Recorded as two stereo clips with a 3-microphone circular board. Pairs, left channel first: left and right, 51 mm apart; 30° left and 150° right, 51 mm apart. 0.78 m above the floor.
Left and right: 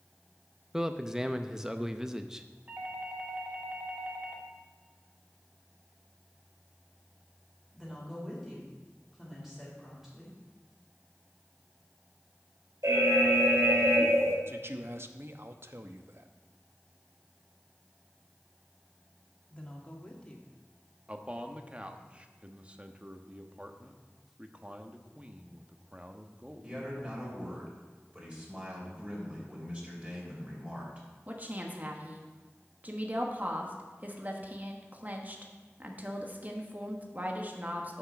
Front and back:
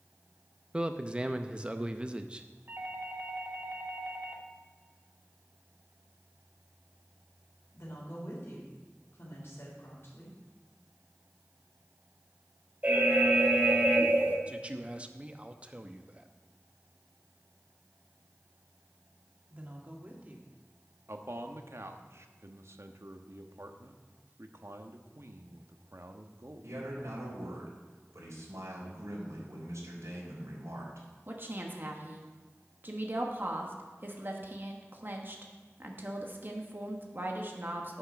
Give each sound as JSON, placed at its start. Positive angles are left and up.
{"t": 0.7, "sound": "a man speaking", "azimuth_deg": -150, "distance_m": 0.5}
{"t": 2.7, "sound": "a doorbell", "azimuth_deg": -135, "distance_m": 1.3}
{"t": 7.7, "sound": "a woman speaking", "azimuth_deg": -5, "distance_m": 3.5}
{"t": 12.8, "sound": "an alarm", "azimuth_deg": -95, "distance_m": 1.7}
{"t": 14.5, "sound": "a man speaking", "azimuth_deg": -95, "distance_m": 0.8}
{"t": 19.5, "sound": "a woman speaking", "azimuth_deg": 155, "distance_m": 1.7}
{"t": 21.1, "sound": "a man speaking", "azimuth_deg": -155, "distance_m": 0.9}
{"t": 26.6, "sound": "a man speaking", "azimuth_deg": -150, "distance_m": 3.5}
{"t": 31.3, "sound": "a woman speaking", "azimuth_deg": -130, "distance_m": 1.2}